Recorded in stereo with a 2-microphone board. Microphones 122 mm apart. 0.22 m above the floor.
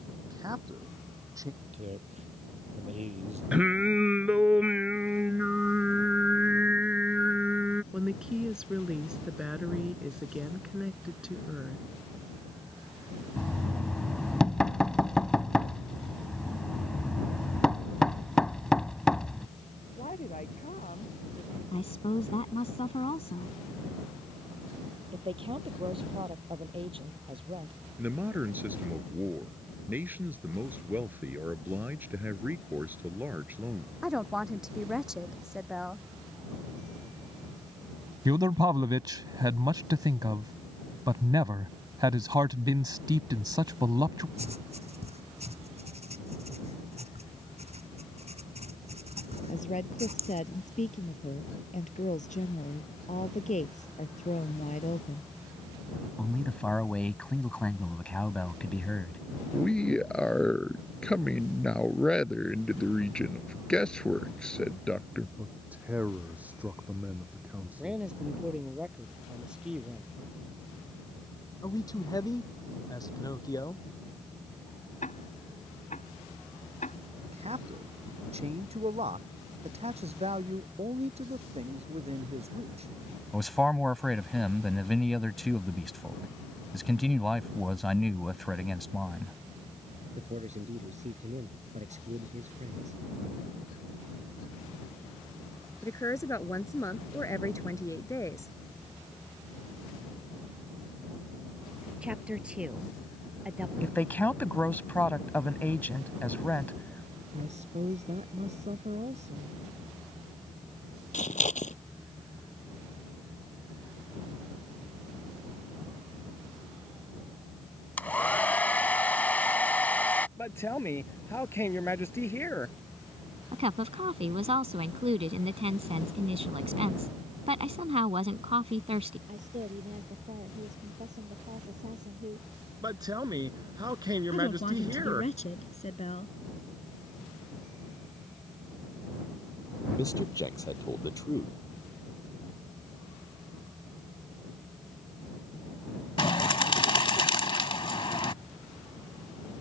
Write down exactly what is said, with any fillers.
Captive? Yep. And he's when the key is released, the battery is again connected to Earth. Why did I come? I suppose that must suffer also. If they count the gross product of an agent as rent. In the modern system of war, nations the most wealthy are obliged to have recourse to large loans. I don't want him to be wretched, said Belle. Fyodor Pavlovich had much to think of, but never had his heart been steeped in such voluptuous... As Redcliffe said in speaking of her, and girls generally, all the gates are thrown wide open. Only the faraway clingle-clangle of a cowbell could be heard. We are coming now rather into the region of guesswork, said Doctor. A terror struck the men of the council. Fran has been quoting records on the ski run. Are we too heavy? Asked Pinocchio. Captive, chained to a rock, attaches value only to the things within his reach. I was far more afraid of him than of any other two of the beast folk. His continued life was, I knew, a threat against mine. The porters indeed received him in, but excluded his friends. It occurs about once a month or every twenty-eight days. Chapter two. A double. If they count the gross product of an agent as rent, I suppose that must suffer also. But tell me, how came your Majesty here? A cup of coffee was also included in the ten cents initial expense, but I somehow wasn't coffee thirsty. I stood even as the friar who was confessing the false assassin who... But tell me, how came your I Majesty don't want him here? To be wretched, said Belle. Mister Jenks had told the truth.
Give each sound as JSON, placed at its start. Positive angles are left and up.
{"t": 0.3, "sound": "a man speaking", "side_deg": -30}
{"t": 1.6, "sound": "a man speaking", "side_deg": -65}
{"t": 3.5, "sound": "singing", "side_deg": -10}
{"t": 7.9, "sound": "a woman speaking", "side_deg": -5}
{"t": 13.4, "sound": "knocking", "side_deg": 5}
{"t": 19.9, "sound": "a woman speaking", "side_deg": 85}
{"t": 21.7, "sound": "a woman speaking", "side_deg": 55}
{"t": 25.1, "sound": "a woman speaking", "side_deg": -45}
{"t": 28.0, "sound": "a man speaking", "side_deg": -15}
{"t": 34.0, "sound": "a woman speaking", "side_deg": -5}
{"t": 38.2, "sound": "a man speaking", "side_deg": -35}
{"t": 44.4, "sound": "writing", "side_deg": -60}
{"t": 49.5, "sound": "a woman speaking", "side_deg": 75}
{"t": 56.2, "sound": "a man speaking", "side_deg": 10}
{"t": 59.5, "sound": "a man speaking", "side_deg": 5}
{"t": 65.4, "sound": "a man speaking", "side_deg": -10}
{"t": 67.8, "sound": "a man speaking", "side_deg": -5}
{"t": 71.6, "sound": "a man speaking", "side_deg": 30}
{"t": 75.0, "sound": "ticking", "side_deg": 75}
{"t": 77.3, "sound": "a man speaking", "side_deg": -55}
{"t": 83.3, "sound": "a man speaking", "side_deg": 0}
{"t": 90.2, "sound": "a man speaking", "side_deg": -70}
{"t": 95.8, "sound": "a woman speaking", "side_deg": 25}
{"t": 102.0, "sound": "a woman speaking", "side_deg": -10}
{"t": 103.8, "sound": "a woman speaking", "side_deg": 15}
{"t": 107.3, "sound": "a woman speaking", "side_deg": -65}
{"t": 111.1, "sound": "scissors", "side_deg": 80}
{"t": 118.0, "sound": "a hair dryer", "side_deg": 15}
{"t": 120.4, "sound": "a man speaking", "side_deg": 20}
{"t": 123.5, "sound": "a woman speaking", "side_deg": -55}
{"t": 129.3, "sound": "a woman speaking", "side_deg": -75}
{"t": 132.8, "sound": "a man speaking", "side_deg": -35}
{"t": 134.3, "sound": "a woman speaking", "side_deg": 65}
{"t": 140.0, "sound": "a man speaking", "side_deg": 30}
{"t": 146.2, "sound": "a bird", "side_deg": 45}